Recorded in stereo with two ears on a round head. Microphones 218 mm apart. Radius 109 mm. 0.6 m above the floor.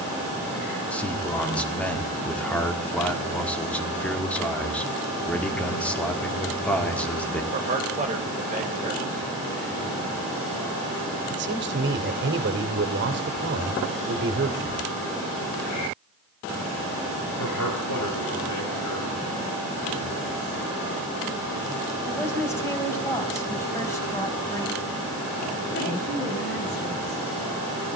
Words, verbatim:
See bronzed men with hard, flat muscles and fearless eyes, ready guns slapping their thighs as they... Her heart fluttered with a vague terror. It seems to me that anybody who had lost a pawn would be hurt for it. Her heart fluttered with a vague terror. It was Miss Taylor's loss which first brought grief. Thank you in your instance.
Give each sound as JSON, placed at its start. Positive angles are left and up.
{"t": 0.9, "sound": "a man speaking", "side_deg": 5, "distance_m": 1.7}
{"t": 7.5, "sound": "a man speaking", "side_deg": -30, "distance_m": 2.5}
{"t": 11.3, "sound": "a man speaking", "side_deg": -50, "distance_m": 1.9}
{"t": 17.4, "sound": "a man speaking", "side_deg": 80, "distance_m": 7.0}
{"t": 22.1, "sound": "a woman speaking", "side_deg": 10, "distance_m": 3.5}
{"t": 25.7, "sound": "a woman speaking", "side_deg": 45, "distance_m": 4.0}